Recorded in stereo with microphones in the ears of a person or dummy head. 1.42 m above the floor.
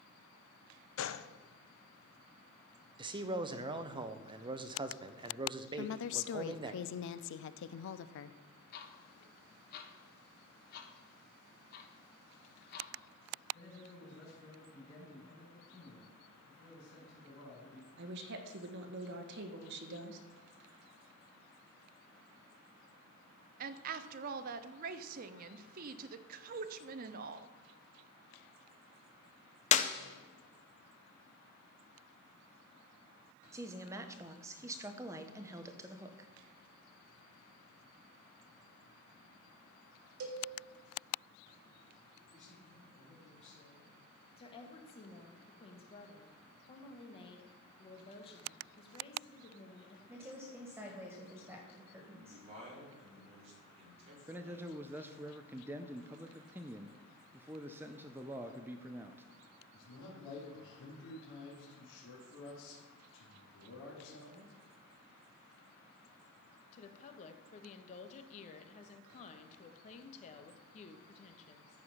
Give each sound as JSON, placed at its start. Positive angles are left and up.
{"t": 1.0, "sound": "a gunshot", "side_deg": 70, "distance_m": 0.6}
{"t": 3.0, "sound": "a man speaking", "side_deg": -20, "distance_m": 0.6}
{"t": 5.8, "sound": "a woman speaking", "side_deg": 70, "distance_m": 0.6}
{"t": 8.7, "sound": "ticking", "side_deg": 55, "distance_m": 1.2}
{"t": 13.5, "sound": "a man speaking", "side_deg": 80, "distance_m": 5.5}
{"t": 18.0, "sound": "a woman speaking", "side_deg": -65, "distance_m": 1.5}
{"t": 23.6, "sound": "a woman speaking", "side_deg": -50, "distance_m": 0.7}
{"t": 29.7, "sound": "a clap", "side_deg": 40, "distance_m": 0.5}
{"t": 33.5, "sound": "a woman speaking", "side_deg": -15, "distance_m": 0.9}
{"t": 40.2, "sound": "a cowbell", "side_deg": -55, "distance_m": 1.3}
{"t": 42.3, "sound": "a man speaking", "side_deg": 40, "distance_m": 3.0}
{"t": 44.4, "sound": "a woman speaking", "side_deg": 30, "distance_m": 1.5}
{"t": 50.1, "sound": "a woman speaking", "side_deg": -10, "distance_m": 1.7}
{"t": 52.2, "sound": "a man speaking", "side_deg": -40, "distance_m": 4.5}
{"t": 54.3, "sound": "a man speaking", "side_deg": -15, "distance_m": 0.6}
{"t": 59.7, "sound": "a man speaking", "side_deg": 75, "distance_m": 3.0}
{"t": 66.7, "sound": "a woman speaking", "side_deg": 40, "distance_m": 1.1}